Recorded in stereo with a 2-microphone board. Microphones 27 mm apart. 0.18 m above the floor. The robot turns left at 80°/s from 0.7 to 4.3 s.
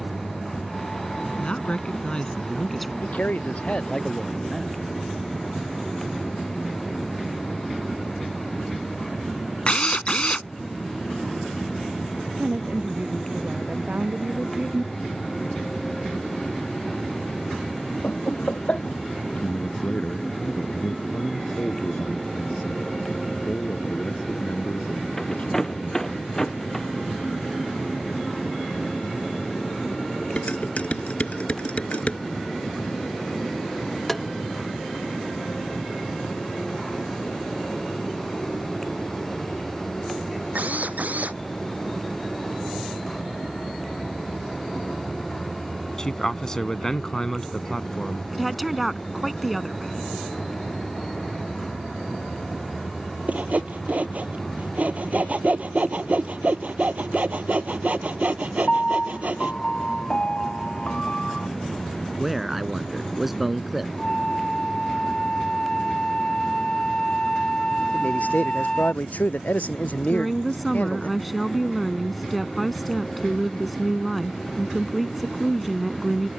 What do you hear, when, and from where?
1.4 s a woman speaking: 120° left; by 2.9 s straight ahead
3.0 s a man speaking: 105° left; by 4.8 s straight ahead
9.7 s a drill: 45° left (ahead or behind)
12.4 s a woman speaking: 65° right (ahead or behind)
18.0 s laughter: 65° left (ahead or behind)
19.4 s a man speaking: 60° left (ahead or behind)
25.2 s a rattle: 20° left (ahead or behind)
30.4 s dishes clattering: 60° left (ahead or behind)
34.1 s tapping: 10° left (ahead or behind)
40.5 s a drill: 80° right
46.0 s a man speaking: 25° left (ahead or behind)
48.3 s a woman speaking: centre (ahead or behind)
53.3 s sawing: 70° right (ahead or behind)
58.7 s a piano: 40° left (ahead or behind)
62.2 s a man speaking: 10° right (ahead or behind)
64.0 s a flute: 35° left (ahead or behind)
67.9 s a man speaking: 75° left (ahead or behind)
70.1 s a woman speaking: centre (ahead or behind)